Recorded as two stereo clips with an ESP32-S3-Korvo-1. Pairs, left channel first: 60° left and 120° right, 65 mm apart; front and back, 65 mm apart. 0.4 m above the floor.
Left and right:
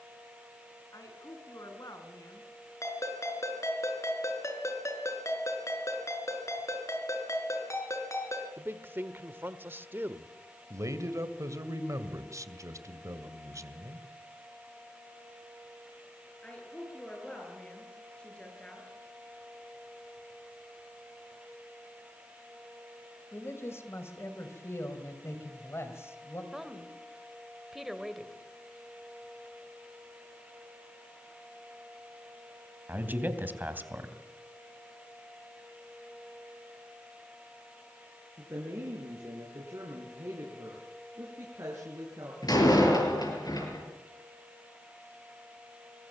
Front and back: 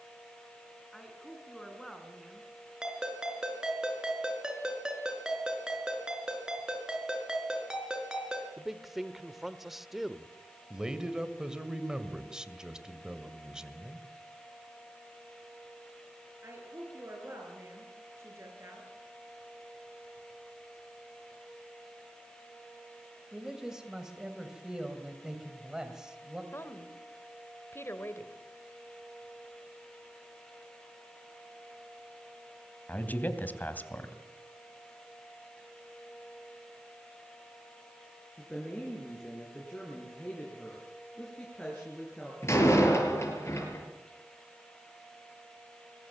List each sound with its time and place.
0.9 s a woman speaking: 85° left, 4.5 m
2.8 s a ringtone: 100° left, 4.5 m
8.6 s a man speaking: 95° right, 1.2 m
10.7 s a man speaking: 100° right, 2 m
16.4 s a woman speaking: 135° left, 7 m
23.3 s a man speaking: 100° left, 2.5 m
26.5 s a woman speaking: 35° right, 2 m
32.9 s a man speaking: 60° right, 3 m
38.4 s a woman speaking: 75° right, 5.5 m
42.4 s a door slam: 45° left, 7 m